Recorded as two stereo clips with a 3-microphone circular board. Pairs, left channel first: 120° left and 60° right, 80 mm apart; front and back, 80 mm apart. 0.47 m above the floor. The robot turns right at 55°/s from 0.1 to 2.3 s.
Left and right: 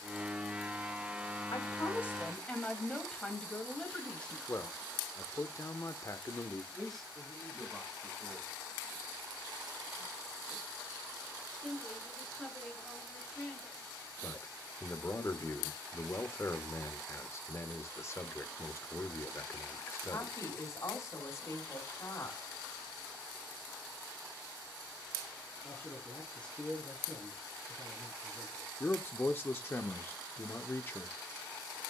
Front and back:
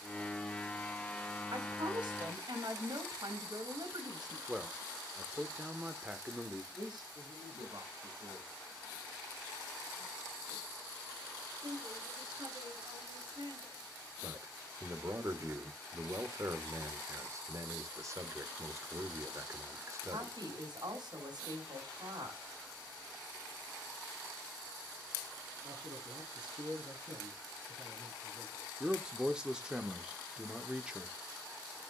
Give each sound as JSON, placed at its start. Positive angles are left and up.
{"t": 1.5, "sound": "a woman speaking", "azimuth_deg": 155, "distance_m": 2.5}
{"t": 4.5, "sound": "a man speaking", "azimuth_deg": 115, "distance_m": 1.0}
{"t": 6.7, "sound": "a man speaking", "azimuth_deg": -155, "distance_m": 3.5}
{"t": 11.6, "sound": "a woman speaking", "azimuth_deg": -155, "distance_m": 6.0}
{"t": 14.2, "sound": "a man speaking", "azimuth_deg": 155, "distance_m": 1.2}
{"t": 20.1, "sound": "a woman speaking", "azimuth_deg": 165, "distance_m": 3.5}
{"t": 25.6, "sound": "a man speaking", "azimuth_deg": -165, "distance_m": 4.0}
{"t": 28.8, "sound": "a man speaking", "azimuth_deg": 115, "distance_m": 0.7}